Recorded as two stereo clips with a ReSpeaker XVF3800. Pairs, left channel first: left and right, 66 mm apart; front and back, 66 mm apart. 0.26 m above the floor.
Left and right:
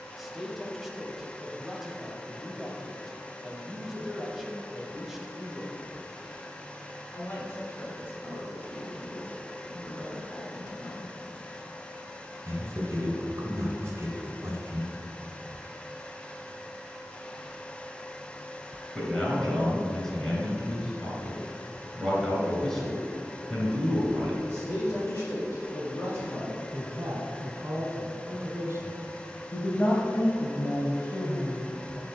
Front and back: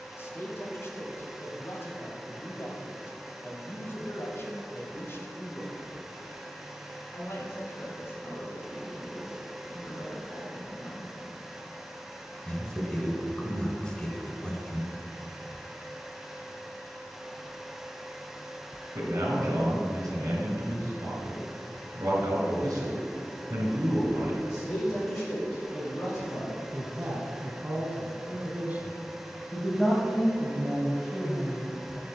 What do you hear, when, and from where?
0.2 s a man speaking: 5° right, 1.6 m
7.1 s a woman speaking: 45° left, 3 m
12.4 s a man speaking: 70° right, 1.7 m
18.9 s a man speaking: 175° left, 3 m
24.5 s a man speaking: 45° left, 2.5 m
26.7 s a man speaking: 120° right, 2.5 m
29.5 s a woman speaking: 75° left, 1.1 m